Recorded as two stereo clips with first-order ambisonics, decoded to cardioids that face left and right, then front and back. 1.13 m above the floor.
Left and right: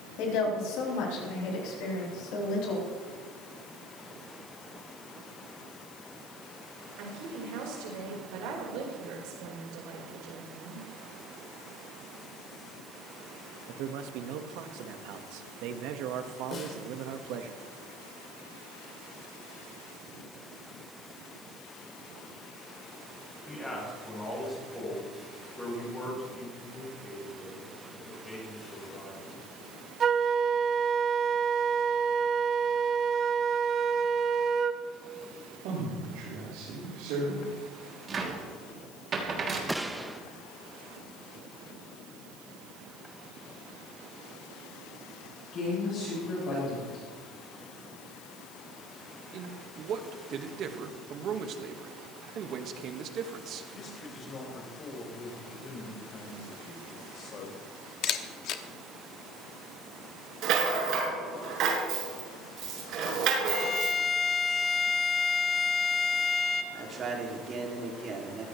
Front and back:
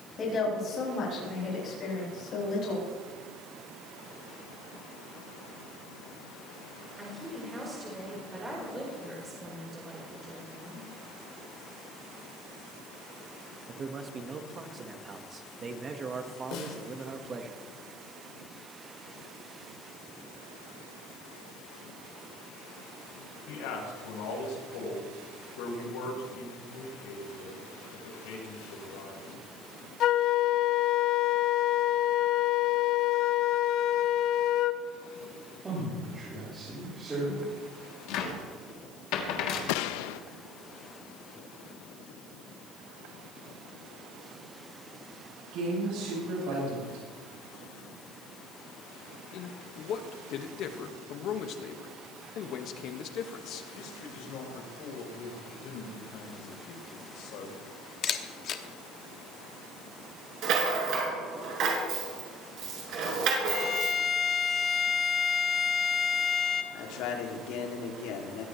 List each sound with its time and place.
0.2 s a woman speaking: 65° left, 6.5 m; by 2.9 s 50° left, 8 m
7.0 s a woman speaking: 100° right, 4.5 m
13.7 s a man speaking: 115° right, 1.4 m
16.5 s a snare drum: 30° left, 2 m
23.5 s a man speaking: 10° left, 7.5 m
30.0 s a flute: 35° right, 0.5 m
35.6 s a man speaking: 105° right, 9 m
38.1 s a cupboard door: 25° right, 2.5 m
39.7 s a gunshot: 5° right, 0.7 m
45.5 s a woman speaking: 145° left, 7 m
49.3 s a man speaking: 40° right, 1.5 m
53.8 s a man speaking: 35° left, 5 m
58.0 s a camera shutter: 50° left, 1.0 m
60.4 s a rattle: 135° right, 6 m
63.5 s a violin: 40° left, 0.8 m
66.7 s a man speaking: 30° right, 2.5 m